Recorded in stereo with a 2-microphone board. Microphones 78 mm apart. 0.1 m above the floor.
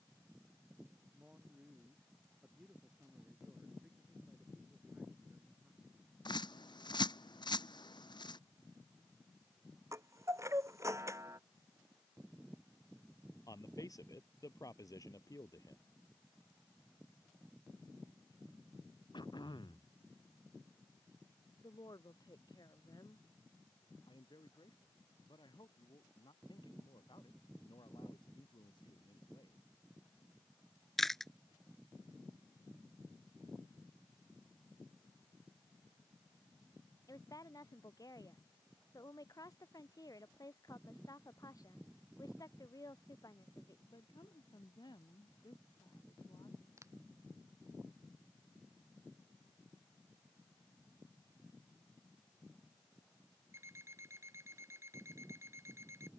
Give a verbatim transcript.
Montrouge, a beautiful summer resort, frequented by the people of Paris during the hot season. On the face of it, the proposition appealed to him. The Lord will take care of them. I am very grateful, but I hope you will not tell me more about it, nor allow it to influence you in any way. It was bad enough in Bulgaria, but when we crossed the frontier at a place called Mustafa Pasha, we struck the real Stepanus disease. But coming from them, this path is logical.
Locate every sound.
1.1 s a man speaking: 20° right (ahead or behind)
6.2 s a bird: 75° left (ahead or behind)
9.9 s a chime: 40° right (ahead or behind)
13.5 s a man speaking: 50° left (ahead or behind)
19.1 s throat clearing: 75° left (ahead or behind)
21.6 s a woman speaking: 60° left (ahead or behind)
24.1 s a man speaking: 85° left
31.0 s chewing: 5° left (ahead or behind)
37.1 s a woman speaking: 50° left (ahead or behind)
43.9 s a woman speaking: 70° left (ahead or behind)
46.8 s a finger snap: 40° right (ahead or behind)
53.5 s an alarm clock: 40° right (ahead or behind)